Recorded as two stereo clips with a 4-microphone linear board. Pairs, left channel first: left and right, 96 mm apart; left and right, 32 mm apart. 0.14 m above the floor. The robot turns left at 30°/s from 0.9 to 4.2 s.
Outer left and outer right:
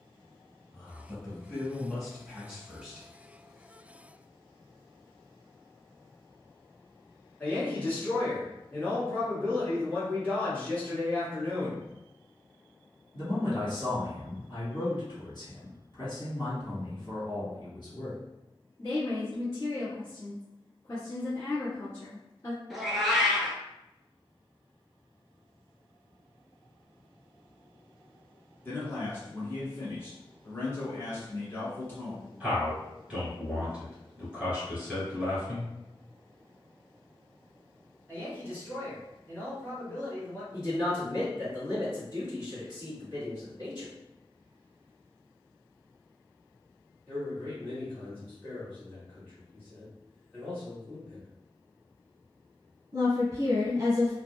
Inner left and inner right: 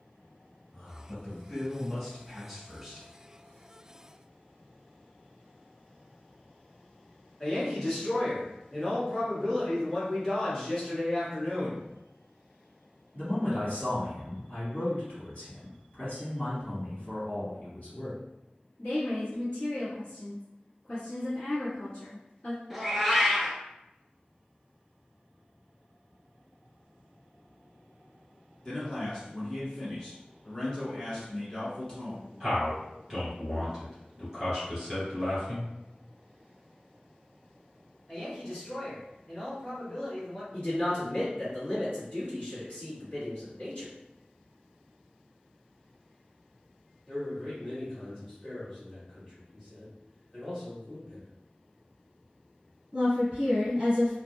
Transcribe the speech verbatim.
But the bill must pass first. A Yankee destroyer. In all probability, the one we dodged yesterday afternoon. The moment I saw him, I rode towards him, pressing my pony for all he was worth. They raised material questions, questions of agriculture, of... Then at last, when he had finished, Lorenzo asked in a doubtful tone, "How? Don't want it?" Lukashka said, laughing. A Yankee destroyer. In all probability, the one... He did not admit that the limits of duty should exceed the biddings of nature. There were a great many kinds of sparrows in that country, he said, and also woodpecker. Lough appeared as if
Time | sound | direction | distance
0.7 | a man speaking | 5° left (ahead or behind) | 1.0 m
7.4 | a woman speaking | 15° left (ahead or behind) | 1.4 m
13.1 | a man speaking | 45° left (ahead or behind) | 1.8 m
18.8 | a woman speaking | 30° left (ahead or behind) | 1.5 m
22.7 | a cat meowing | centre (ahead or behind) | 0.6 m
28.6 | a man speaking | 25° left (ahead or behind) | 1.1 m
32.4 | a man speaking | 10° right (ahead or behind) | 1.3 m
38.1 | a woman speaking | 20° left (ahead or behind) | 1.8 m
40.5 | a man speaking | 35° left (ahead or behind) | 2.0 m
47.1 | a man speaking | 15° left (ahead or behind) | 1.7 m
52.9 | a woman speaking | 30° right (ahead or behind) | 1.5 m